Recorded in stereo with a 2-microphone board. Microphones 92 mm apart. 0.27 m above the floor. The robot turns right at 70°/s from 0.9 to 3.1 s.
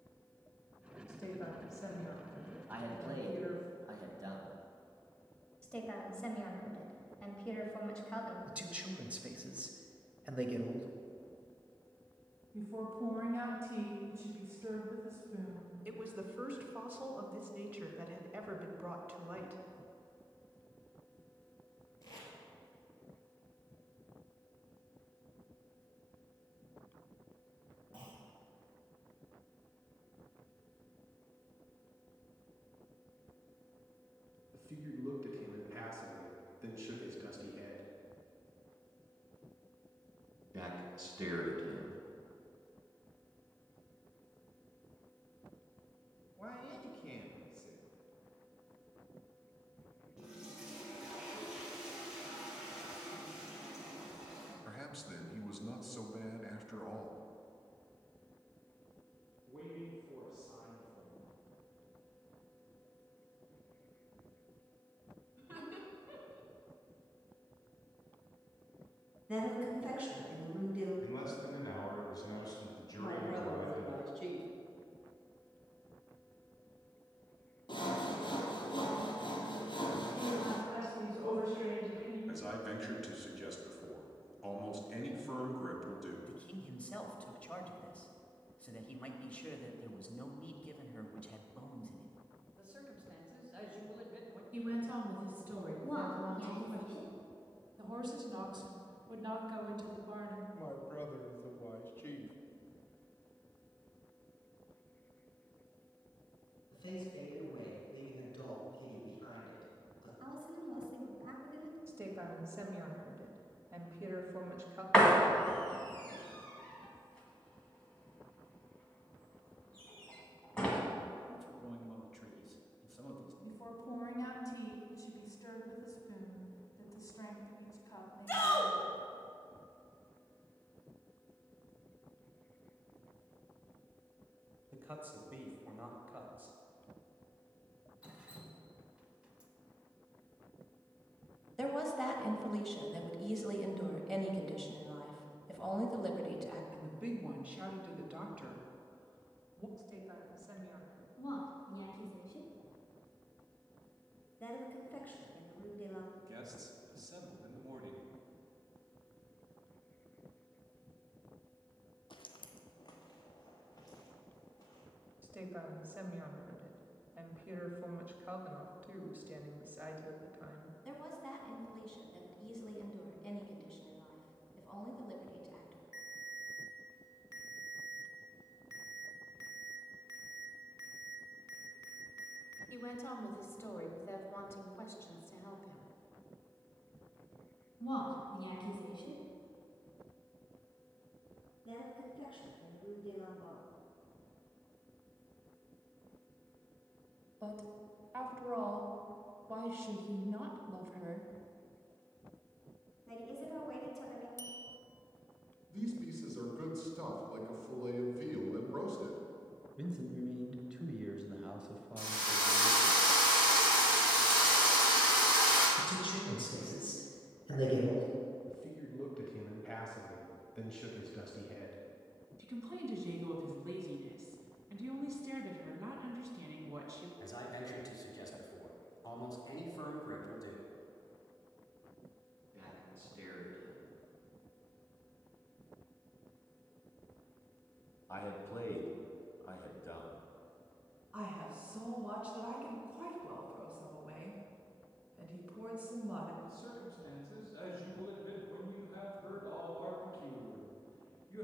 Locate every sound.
1.1 s a woman speaking: 55° left, 1.1 m; by 3.7 s 165° right, 1.1 m
2.7 s a man speaking: 20° right (ahead or behind), 1.5 m; by 4.5 s 40° right (ahead or behind), 1.5 m
5.6 s a woman speaking: 10° left (ahead or behind), 1.4 m
8.5 s a man speaking: 15° right (ahead or behind), 0.9 m
12.5 s a woman speaking: 30° right (ahead or behind), 1.3 m
15.8 s a woman speaking: 20° right (ahead or behind), 1.1 m
22.0 s tape being pulled: 35° left (ahead or behind), 2.5 m
27.9 s a clunk: 15° right (ahead or behind), 3.5 m
34.5 s a man speaking: 35° right (ahead or behind), 2.5 m
40.5 s a man speaking: 35° right (ahead or behind), 1.3 m
46.4 s a man speaking: 10° left (ahead or behind), 1.1 m
50.2 s a toilet flushing: 5° right (ahead or behind), 2.5 m
54.6 s a man speaking: centre (ahead or behind), 1.2 m
59.5 s a man speaking: 5° right (ahead or behind), 1.8 m
65.4 s laughter: 20° right (ahead or behind), 1.9 m
69.3 s a woman speaking: 15° right (ahead or behind), 3 m
71.0 s a man speaking: 40° left (ahead or behind), 2 m
73.0 s a woman speaking: 5° left (ahead or behind), 2.0 m
77.7 s sawing: 60° left (ahead or behind), 1.2 m
80.1 s a woman speaking: 40° right (ahead or behind), 3.5 m
82.3 s a man speaking: centre (ahead or behind), 1.7 m
86.3 s a man speaking: 15° left (ahead or behind), 0.9 m
92.6 s a man speaking: 15° right (ahead or behind), 2.0 m
94.5 s a woman speaking: 20° right (ahead or behind), 2.5 m
95.8 s a woman speaking: 15° left (ahead or behind), 1.5 m
97.8 s a woman speaking: 55° right (ahead or behind), 1.7 m
100.5 s a woman speaking: 25° left (ahead or behind), 0.9 m
106.7 s a man speaking: 50° left (ahead or behind), 3 m
110.2 s a woman speaking: 60° right (ahead or behind), 2 m
111.9 s a woman speaking: 30° right (ahead or behind), 1.0 m
114.9 s a door slam: 10° left (ahead or behind), 1.7 m
121.3 s a man speaking: centre (ahead or behind), 1.6 m
123.4 s a woman speaking: 35° left (ahead or behind), 1.7 m
128.3 s a shout: 20° left (ahead or behind), 1.4 m
134.7 s a man speaking: 20° right (ahead or behind), 1.2 m
138.0 s dripping: 10° right (ahead or behind), 1.0 m
141.6 s a woman speaking: centre (ahead or behind), 1.2 m
146.7 s a woman speaking: 15° right (ahead or behind), 1.2 m
149.8 s a woman speaking: 40° right (ahead or behind), 1.8 m
151.2 s a woman speaking: 35° left (ahead or behind), 2.5 m
154.4 s a woman speaking: 20° left (ahead or behind), 0.9 m
156.2 s a man speaking: 45° right (ahead or behind), 1.4 m
162.1 s footsteps: 70° left (ahead or behind), 0.6 m; by 164.8 s 30° left (ahead or behind), 3.5 m
165.2 s a woman speaking: 20° right (ahead or behind), 0.9 m
170.8 s a woman speaking: 5° left (ahead or behind), 2.0 m
175.9 s a ringtone: 45° right (ahead or behind), 1.2 m
182.7 s a woman speaking: 30° left (ahead or behind), 1.0 m
187.8 s a woman speaking: 55° left (ahead or behind), 2.5 m
191.7 s a woman speaking: 70° left (ahead or behind), 2.5 m
197.4 s a woman speaking: 25° right (ahead or behind), 1.2 m
203.1 s a woman speaking: centre (ahead or behind), 3 m
204.4 s a bell: 35° left (ahead or behind), 0.6 m
205.7 s a man speaking: 30° right (ahead or behind), 1.5 m
209.8 s a man speaking: 10° right (ahead or behind), 1.1 m
212.0 s a drill: 20° left (ahead or behind), 3 m
215.8 s a man speaking: 65° left (ahead or behind), 3.5 m
218.5 s a man speaking: 5° left (ahead or behind), 1.0 m
222.4 s a woman speaking: 35° right (ahead or behind), 2.0 m
227.2 s a man speaking: 40° left (ahead or behind), 1.8 m
232.5 s a man speaking: 25° right (ahead or behind), 3.5 m
238.1 s a man speaking: 25° left (ahead or behind), 1.3 m
241.1 s a woman speaking: 15° right (ahead or behind), 2.5 m
246.4 s a man speaking: 30° left (ahead or behind), 3.5 m